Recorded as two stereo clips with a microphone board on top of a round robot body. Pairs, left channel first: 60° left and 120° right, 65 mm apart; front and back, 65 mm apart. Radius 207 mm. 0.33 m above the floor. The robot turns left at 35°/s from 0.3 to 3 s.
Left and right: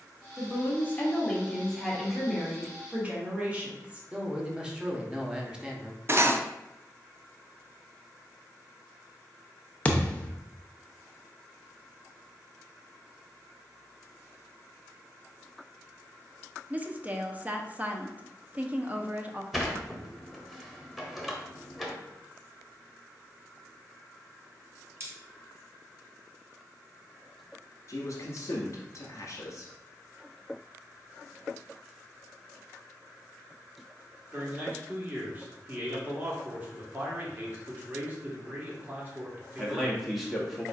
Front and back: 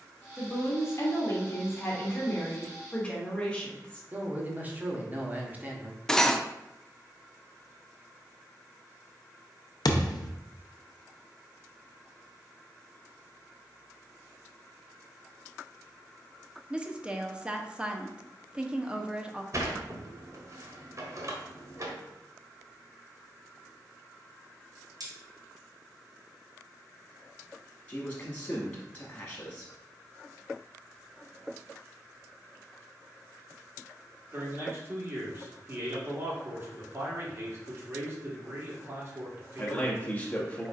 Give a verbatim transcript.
The Boones and the Lincolns had intermarried for generations. Don't really much truly. No, I understand her. Missus Dale sat silent, thinking over it all. She was consumed to ashes. During the next two years, he ate up the law force with a fiery hate which raised the degree of class war. At length he stepped forward.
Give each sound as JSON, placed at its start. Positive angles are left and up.
{"t": 0.4, "sound": "a woman speaking", "azimuth_deg": 30, "distance_m": 1.7}
{"t": 4.1, "sound": "a man speaking", "azimuth_deg": 180, "distance_m": 1.3}
{"t": 6.1, "sound": "cutlery clinking", "azimuth_deg": -80, "distance_m": 0.7}
{"t": 9.8, "sound": "a thud", "azimuth_deg": -10, "distance_m": 0.7}
{"t": 16.7, "sound": "a woman speaking", "azimuth_deg": -130, "distance_m": 0.8}
{"t": 19.5, "sound": "a sliding door", "azimuth_deg": 150, "distance_m": 1.0}
{"t": 25.0, "sound": "cutlery clinking", "azimuth_deg": -170, "distance_m": 1.7}
{"t": 27.9, "sound": "a man speaking", "azimuth_deg": 60, "distance_m": 1.4}
{"t": 34.3, "sound": "a man speaking", "azimuth_deg": -165, "distance_m": 1.6}
{"t": 39.6, "sound": "a man speaking", "azimuth_deg": -35, "distance_m": 1.5}